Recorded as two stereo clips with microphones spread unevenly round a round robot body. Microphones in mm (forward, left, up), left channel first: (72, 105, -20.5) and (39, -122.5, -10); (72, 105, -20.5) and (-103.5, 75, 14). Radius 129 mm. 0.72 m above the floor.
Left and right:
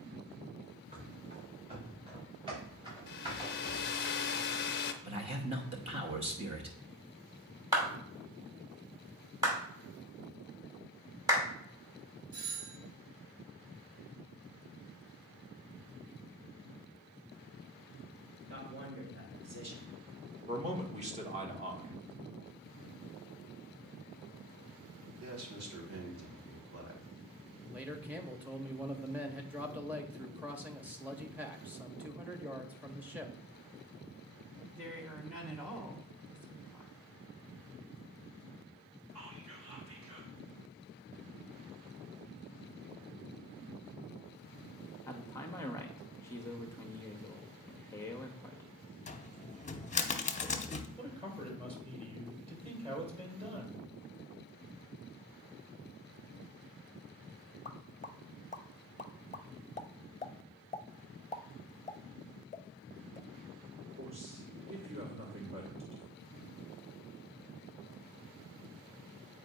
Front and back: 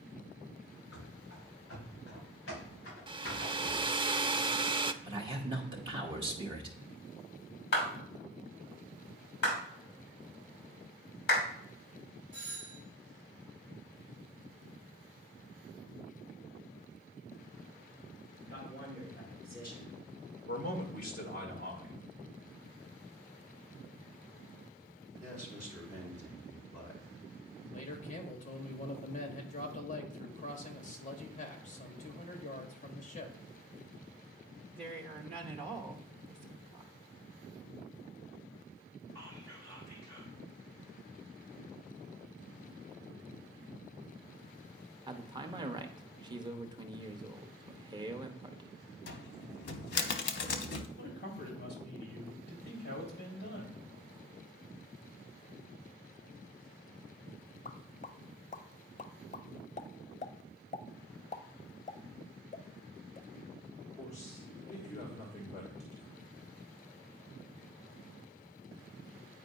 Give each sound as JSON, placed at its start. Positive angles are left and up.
{"t": 0.9, "sound": "running footsteps", "azimuth_deg": -35, "distance_m": 3.5}
{"t": 3.1, "sound": "a hair dryer", "azimuth_deg": 130, "distance_m": 0.5}
{"t": 5.0, "sound": "a man speaking", "azimuth_deg": -120, "distance_m": 0.9}
{"t": 7.7, "sound": "a clap", "azimuth_deg": -25, "distance_m": 2.0}
{"t": 12.3, "sound": "a doorbell", "azimuth_deg": -70, "distance_m": 4.0}
{"t": 18.5, "sound": "a man speaking", "azimuth_deg": -65, "distance_m": 4.0}
{"t": 20.5, "sound": "a man speaking", "azimuth_deg": -40, "distance_m": 1.4}
{"t": 25.2, "sound": "a man speaking", "azimuth_deg": -80, "distance_m": 2.5}
{"t": 27.7, "sound": "a man speaking", "azimuth_deg": -15, "distance_m": 1.0}
{"t": 34.7, "sound": "a woman speaking", "azimuth_deg": 175, "distance_m": 1.0}
{"t": 39.1, "sound": "whispering", "azimuth_deg": -125, "distance_m": 1.1}
{"t": 45.1, "sound": "a man speaking", "azimuth_deg": 135, "distance_m": 0.6}
{"t": 49.1, "sound": "a cupboard door", "azimuth_deg": 20, "distance_m": 0.7}
{"t": 51.0, "sound": "a man speaking", "azimuth_deg": -30, "distance_m": 2.5}
{"t": 57.6, "sound": "a pop", "azimuth_deg": 40, "distance_m": 0.6}
{"t": 64.0, "sound": "a man speaking", "azimuth_deg": -70, "distance_m": 1.5}